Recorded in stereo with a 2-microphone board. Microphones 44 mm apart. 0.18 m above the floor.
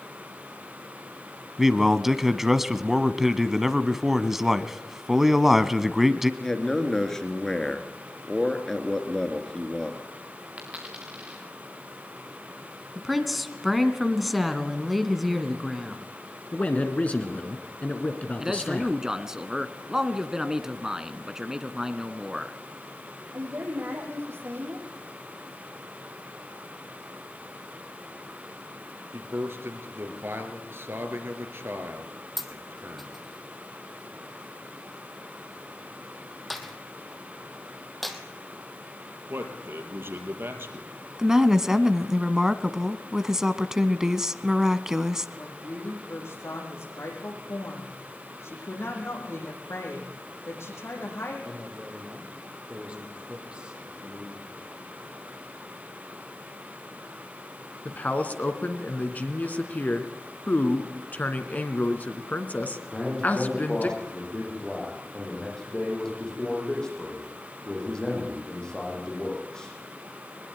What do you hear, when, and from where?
1.6 s a man speaking: 5° right (ahead or behind), 1.1 m
6.4 s a man speaking: 10° left (ahead or behind), 2.5 m
10.6 s a dropped coin: 30° right (ahead or behind), 4.5 m
12.9 s a woman speaking: centre (ahead or behind), 2 m
16.5 s a man speaking: 30° left (ahead or behind), 2 m
18.4 s a man speaking: 15° right (ahead or behind), 1.5 m
23.3 s a woman speaking: 60° right (ahead or behind), 6.5 m
29.1 s a man speaking: 65° right (ahead or behind), 4 m
32.4 s a dropped coin: centre (ahead or behind), 2 m
39.3 s a man speaking: 60° right (ahead or behind), 4 m
41.2 s a woman speaking: 10° right (ahead or behind), 1.1 m
45.4 s a woman speaking: 70° left (ahead or behind), 8 m
51.5 s a man speaking: 25° right (ahead or behind), 6 m
57.9 s a man speaking: 40° left (ahead or behind), 2.5 m
62.9 s a man speaking: 15° left (ahead or behind), 8.5 m